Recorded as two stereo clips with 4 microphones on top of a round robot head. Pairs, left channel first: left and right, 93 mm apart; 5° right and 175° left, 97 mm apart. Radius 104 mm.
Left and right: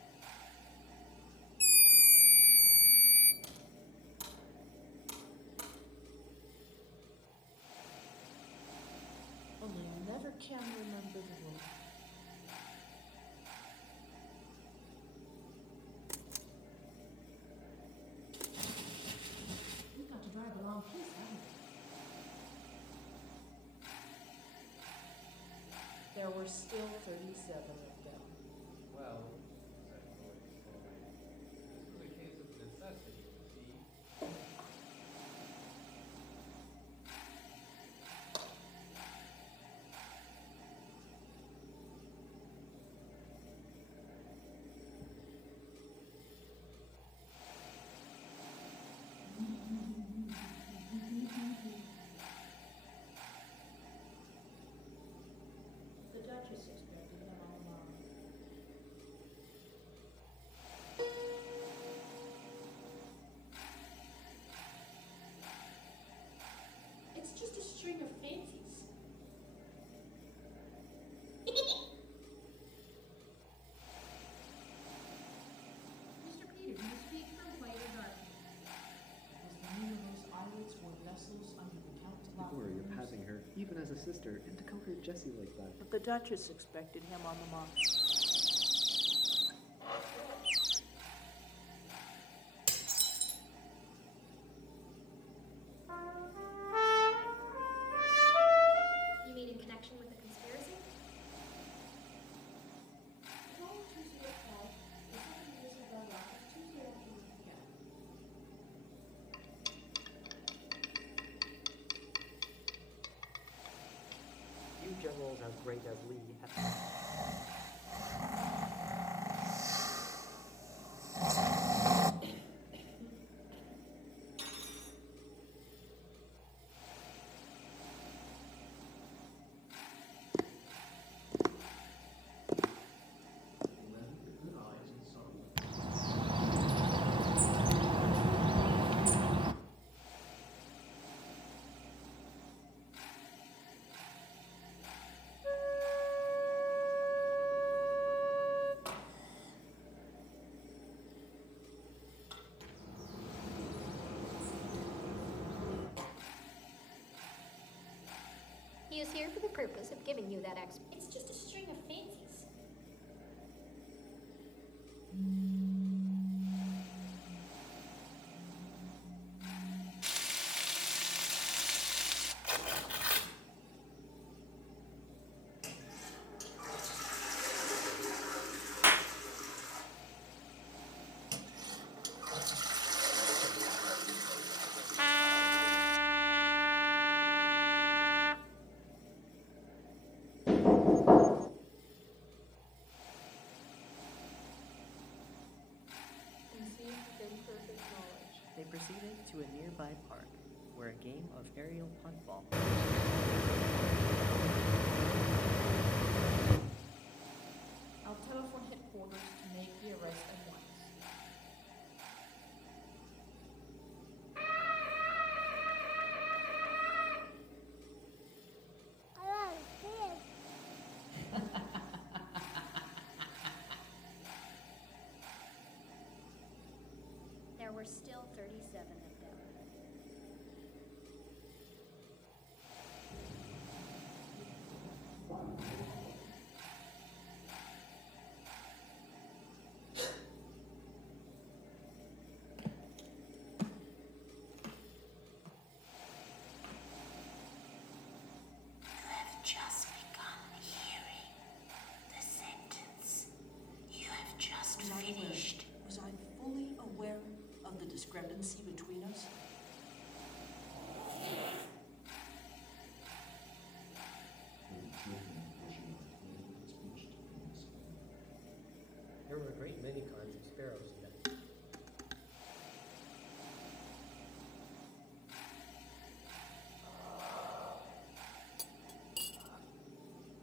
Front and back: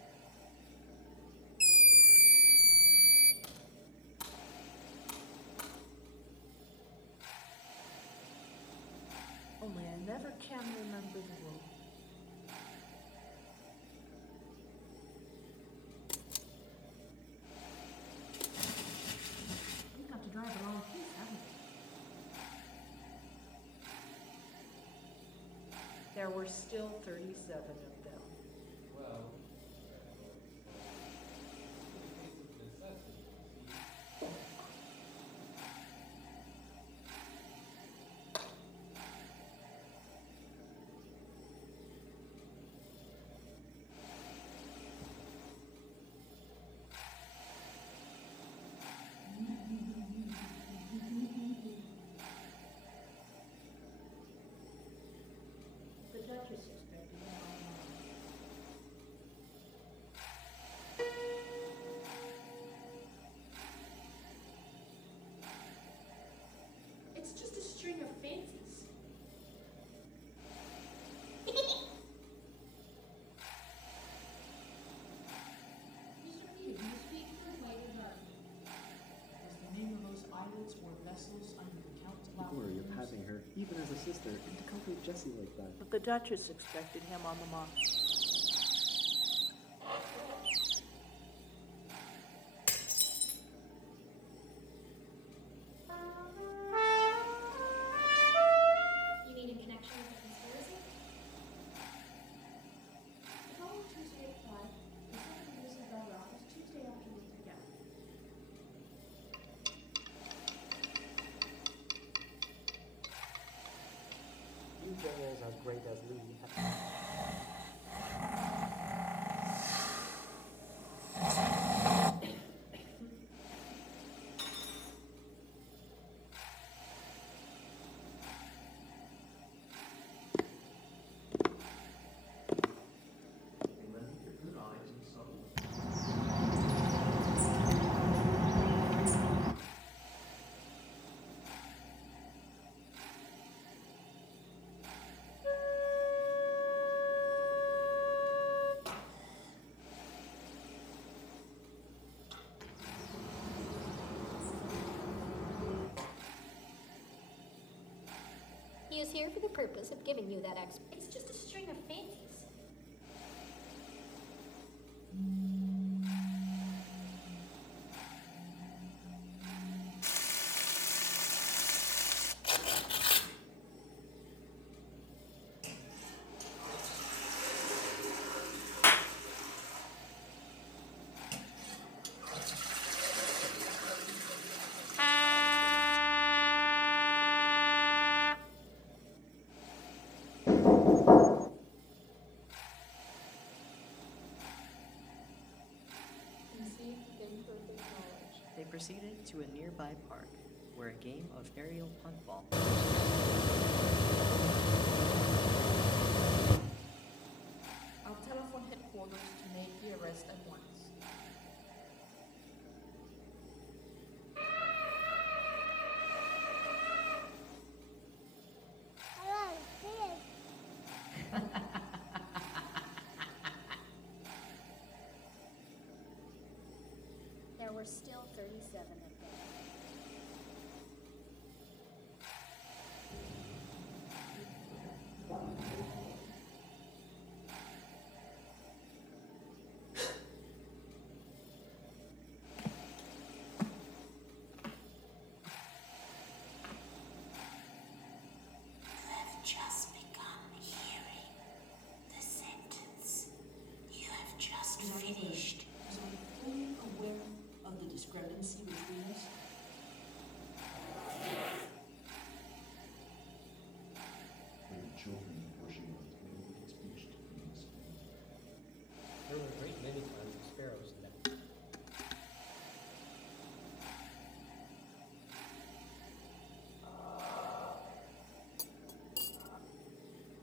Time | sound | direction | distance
1.6 | a scream | 105° left | 1.3 m
3.4 | typing on a keyboard | 95° right | 4.5 m
9.6 | a woman speaking | 75° right | 2.5 m
16.1 | a camera shutter | 30° right | 0.9 m
18.3 | crumpling | 50° right | 1.7 m
19.9 | a woman speaking | 80° right | 4 m
26.1 | a woman speaking | 85° right | 2.5 m
28.9 | a man speaking | 160° right | 3.5 m
34.2 | dripping | 165° right | 7.5 m
38.4 | tapping | 80° right | 2.5 m
45.0 | ticking | 115° right | 4.5 m
49.2 | laughter | 130° right | 9.5 m
56.0 | a woman speaking | 130° right | 7.5 m
61.0 | a piano | 85° right | 1.4 m
67.1 | a woman speaking | 120° right | 8.5 m
71.5 | a giggle | 120° right | 2.5 m
76.2 | a woman speaking | 170° left | 6.5 m
79.3 | a woman speaking | 50° right | 2.5 m
82.4 | a man speaking | 15° right | 1.0 m
85.8 | a woman speaking | 50° left | 0.9 m
87.8 | a bird | 175° right | 0.5 m
89.8 | a squeak | 140° left | 1.2 m
92.7 | dishes clattering | 75° right | 1.9 m
95.9 | a trumpet | 140° right | 7 m
99.2 | a woman speaking | straight behind | 7 m
103.5 | a woman speaking | 100° right | 8.5 m
109.3 | cutlery clinking | 135° left | 1.5 m
114.8 | a man speaking | 160° left | 1.8 m
116.6 | snoring | 125° right | 0.9 m
122.2 | a cough | 80° right | 3 m
124.4 | cutlery clinking | 95° right | 10 m
130.3 | tapping | 75° right | 0.5 m
133.8 | a man speaking | 125° right | 6.5 m
135.6 | a bird | 125° right | 0.6 m
145.4 | a flute | 10° left | 1.1 m
148.8 | a crack | 160° right | 8 m
152.6 | a bird | 95° right | 8.5 m
156.0 | a crack | 115° right | 7 m
158.9 | a woman speaking | 5° left | 1.6 m
160.9 | a woman speaking | 85° right | 3.5 m
165.1 | a pop | 145° right | 4.5 m
170.0 | frying | 10° right | 1.1 m
172.4 | tearing paper | 15° right | 3 m
175.6 | a toilet flushing | 175° right | 5.5 m
178.8 | a clap | 45° right | 0.8 m
181.3 | a toilet flushing | 135° right | 0.6 m
185.0 | a trumpet | 55° right | 0.9 m
190.5 | knocking | 5° left | 0.6 m
196.5 | a woman speaking | 165° left | 2.5 m
198.6 | a man speaking | 100° right | 1.1 m
202.5 | a hiss | 15° left | 1.4 m
208.0 | a woman speaking | 55° right | 3 m
214.3 | a scream | 160° right | 6.5 m
219.2 | a child speaking | 120° right | 0.7 m
221.1 | laughter | 105° right | 3.5 m
227.6 | a woman speaking | 10° right | 1.4 m
233.1 | a splash | 95° right | 7 m
239.9 | a gasp | 115° right | 9 m
242.6 | footsteps | 35° right | 0.7 m
249.0 | whispering | 170° right | 2.5 m
254.7 | a woman speaking | straight behind | 4 m
260.7 | a zipper | 95° right | 2.5 m
264.7 | a man speaking | 100° right | 4.5 m
269.3 | a man speaking | 30° right | 2.5 m
271.2 | dishes clattering | 45° right | 0.9 m
276.8 | breathing | 35° right | 1.2 m
278.6 | cutlery clinking | 5° right | 0.6 m